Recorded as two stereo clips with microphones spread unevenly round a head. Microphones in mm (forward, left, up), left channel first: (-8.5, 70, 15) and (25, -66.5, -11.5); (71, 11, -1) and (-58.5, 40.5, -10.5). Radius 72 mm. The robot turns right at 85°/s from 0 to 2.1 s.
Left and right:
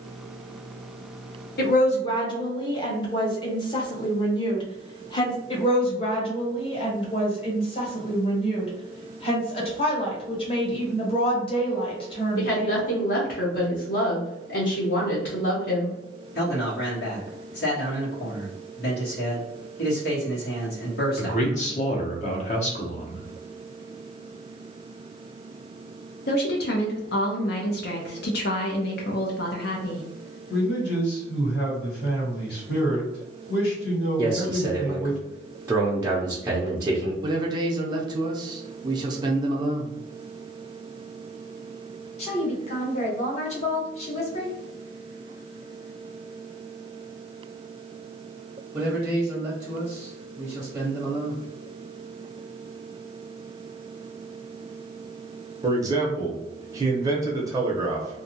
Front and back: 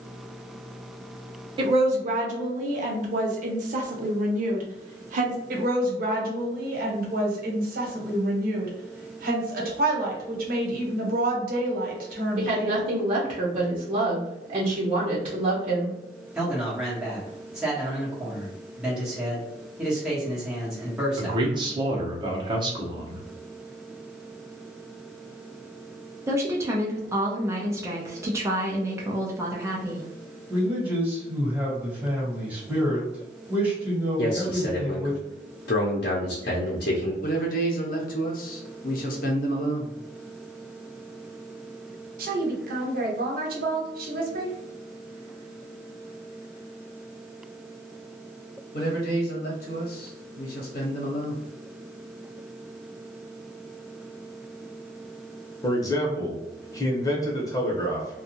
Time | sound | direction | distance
1.6 | a woman speaking | 125° left | 0.8 m
5.5 | a woman speaking | 165° left | 1.0 m
12.4 | a woman speaking | 125° left | 1.0 m
16.4 | a man speaking | 85° left | 1.3 m
21.2 | a man speaking | 135° left | 0.9 m
26.3 | a woman speaking | 105° left | 0.5 m
30.5 | a man speaking | 90° left | 1.7 m
34.2 | a man speaking | 10° right | 0.7 m
37.2 | a man speaking | 30° right | 0.7 m
42.2 | a woman speaking | 155° left | 1.0 m
48.7 | a man speaking | 5° left | 0.9 m
55.6 | a man speaking | 70° right | 0.8 m